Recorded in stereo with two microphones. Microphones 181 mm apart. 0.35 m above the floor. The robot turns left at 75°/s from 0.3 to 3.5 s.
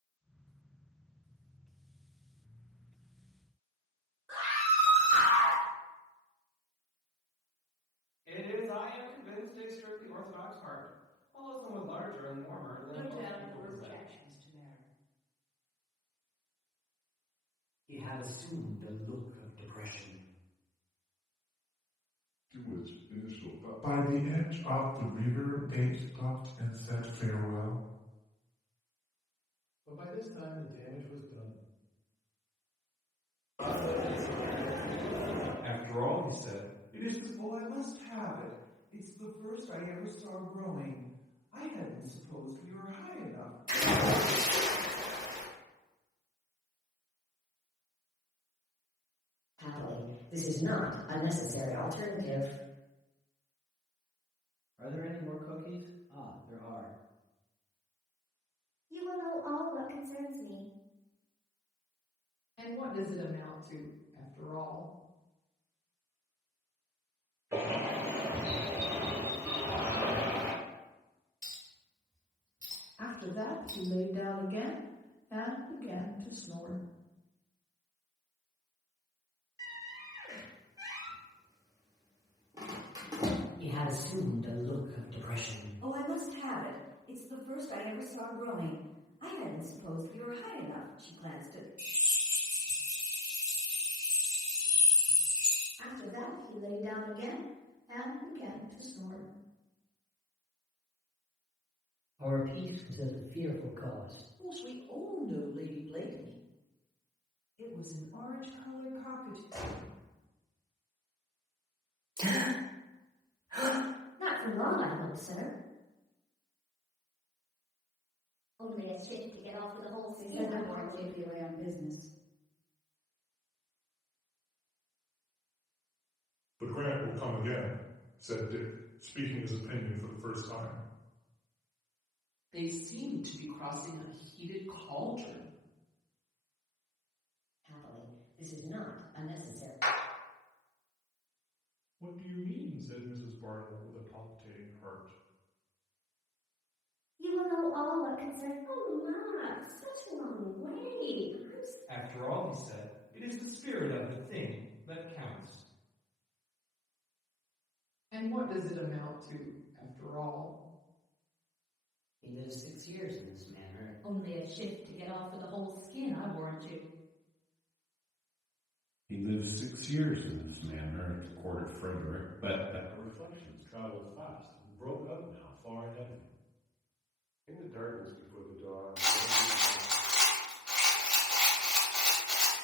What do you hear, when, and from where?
4.3 s a scream: 10° right (ahead or behind), 1.5 m
8.3 s a man speaking: 35° left (ahead or behind), 1.3 m
12.9 s a woman speaking: 5° right (ahead or behind), 1.3 m
17.9 s a man speaking: 20° left (ahead or behind), 1.1 m
22.5 s a man speaking: 20° left (ahead or behind), 1.6 m
23.8 s a man speaking: 30° left (ahead or behind), 1.3 m
29.9 s a man speaking: 20° left (ahead or behind), 1.2 m
33.6 s a dropped coin: 45° left (ahead or behind), 1.2 m
35.6 s a man speaking: 10° left (ahead or behind), 0.9 m
37.4 s a woman speaking: 35° left (ahead or behind), 1.1 m
43.7 s a splash: 45° left (ahead or behind), 1.4 m
49.6 s a woman speaking: 20° left (ahead or behind), 0.8 m
54.8 s a man speaking: 10° right (ahead or behind), 1.3 m
58.9 s a woman speaking: 15° right (ahead or behind), 0.9 m
62.6 s a woman speaking: 35° left (ahead or behind), 1.5 m
67.5 s a bird: 15° right (ahead or behind), 0.9 m
71.4 s a clink: 45° right (ahead or behind), 0.8 m
73.0 s a woman speaking: 10° left (ahead or behind), 1.1 m
79.6 s a squeak: 20° right (ahead or behind), 0.7 m
83.6 s a man speaking: 30° left (ahead or behind), 1.0 m
85.8 s a woman speaking: 35° left (ahead or behind), 1.7 m
91.8 s a drill: 45° left (ahead or behind), 1.6 m
95.8 s a woman speaking: 20° right (ahead or behind), 1.2 m
102.2 s a man speaking: 20° right (ahead or behind), 1.0 m
104.4 s a woman speaking: 5° right (ahead or behind), 0.9 m
107.6 s a woman speaking: 55° left (ahead or behind), 1.9 m
109.5 s a gunshot: 20° left (ahead or behind), 0.9 m
112.2 s a gasp: 25° right (ahead or behind), 0.6 m
114.2 s a woman speaking: 35° left (ahead or behind), 1.3 m
118.6 s a woman speaking: 15° right (ahead or behind), 1.2 m
120.2 s a woman speaking: 30° left (ahead or behind), 1.6 m
126.6 s a man speaking: 15° right (ahead or behind), 0.9 m
132.5 s a woman speaking: 25° right (ahead or behind), 1.0 m
137.6 s a woman speaking: 45° left (ahead or behind), 1.6 m
139.8 s a clap: 60° left (ahead or behind), 1.5 m
142.0 s a man speaking: 5° right (ahead or behind), 1.2 m
147.2 s a woman speaking: 10° left (ahead or behind), 0.9 m
148.7 s a woman speaking: 20° left (ahead or behind), 0.9 m
151.9 s a man speaking: 15° left (ahead or behind), 1.6 m
158.1 s a woman speaking: 35° left (ahead or behind), 1.5 m
162.2 s a man speaking: 15° left (ahead or behind), 0.9 m
164.0 s a woman speaking: 10° right (ahead or behind), 1.5 m
169.1 s a man speaking: 15° right (ahead or behind), 1.1 m
172.9 s a man speaking: centre (ahead or behind), 0.9 m
177.5 s a man speaking: 10° right (ahead or behind), 0.9 m
179.0 s a rattle: 5° left (ahead or behind), 0.7 m